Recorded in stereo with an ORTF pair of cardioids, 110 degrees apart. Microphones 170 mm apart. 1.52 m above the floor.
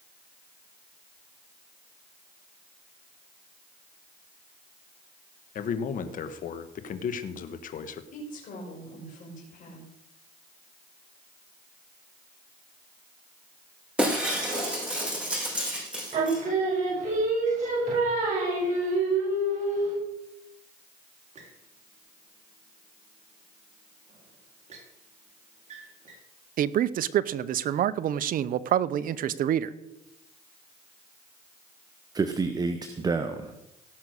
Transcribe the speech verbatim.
Every moment, therefore, the conditions of a choice are. Feed scroll on the flinty pad. I'm gonna be surprised you. A brief description of this remarkable machine will probably interest the reader. fifty-eight down.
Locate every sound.
5.5 s a man speaking: 55° left, 1.4 m
8.1 s a woman speaking: 55° left, 5.5 m
14.0 s breaking glass: 5° right, 5 m
16.1 s singing: 45° right, 7 m
21.4 s a squeak: 45° right, 4.5 m
26.6 s a man speaking: 55° right, 0.7 m
32.1 s a man speaking: 25° right, 1.0 m